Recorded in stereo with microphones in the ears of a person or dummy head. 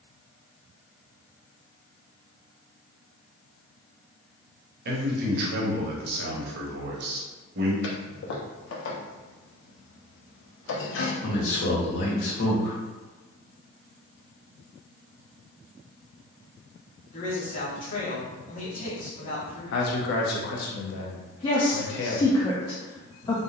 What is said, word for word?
Everything trembled at the sound of her voice. When when it swelled white smoke. There is a south trail, only it takes about three... As regards your question, then... Yes, secret. A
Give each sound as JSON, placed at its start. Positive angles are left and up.
{"t": 4.8, "sound": "a man speaking", "side_deg": -60, "distance_m": 1.0}
{"t": 7.8, "sound": "a toilet flushing", "side_deg": 70, "distance_m": 0.7}
{"t": 11.2, "sound": "a man speaking", "side_deg": 70, "distance_m": 1.5}
{"t": 17.1, "sound": "a man speaking", "side_deg": 45, "distance_m": 1.2}
{"t": 19.7, "sound": "a man speaking", "side_deg": 65, "distance_m": 0.9}
{"t": 21.4, "sound": "a woman speaking", "side_deg": 25, "distance_m": 0.5}